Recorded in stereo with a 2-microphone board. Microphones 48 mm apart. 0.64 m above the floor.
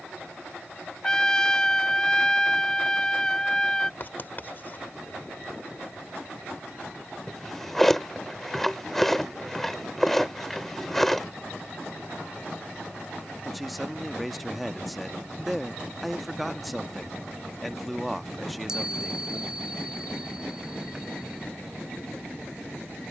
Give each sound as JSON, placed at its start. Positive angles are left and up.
{"t": 1.0, "sound": "a trumpet", "side_deg": 15}
{"t": 4.0, "sound": "writing", "side_deg": 45}
{"t": 7.3, "sound": "a drawer", "side_deg": 5}
{"t": 13.4, "sound": "a man speaking", "side_deg": 0}
{"t": 18.4, "sound": "a chime", "side_deg": -15}